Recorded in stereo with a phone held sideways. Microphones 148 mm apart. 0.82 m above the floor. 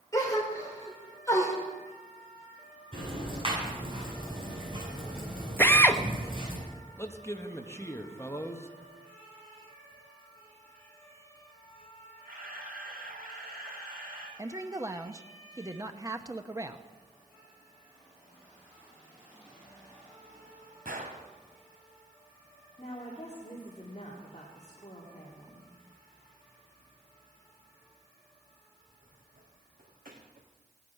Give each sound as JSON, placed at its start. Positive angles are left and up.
{"t": 0.1, "sound": "a gasp", "side_deg": 25, "distance_m": 3.0}
{"t": 2.9, "sound": "ticking", "side_deg": -35, "distance_m": 7.0}
{"t": 5.6, "sound": "a drill", "side_deg": 15, "distance_m": 0.8}
{"t": 7.0, "sound": "a man speaking", "side_deg": 20, "distance_m": 1.1}
{"t": 12.3, "sound": "a camera shutter", "side_deg": -80, "distance_m": 3.0}
{"t": 14.4, "sound": "a woman speaking", "side_deg": -25, "distance_m": 0.8}
{"t": 20.9, "sound": "a gunshot", "side_deg": -75, "distance_m": 2.5}
{"t": 22.8, "sound": "a woman speaking", "side_deg": 45, "distance_m": 2.0}
{"t": 28.9, "sound": "footsteps", "side_deg": -60, "distance_m": 3.0}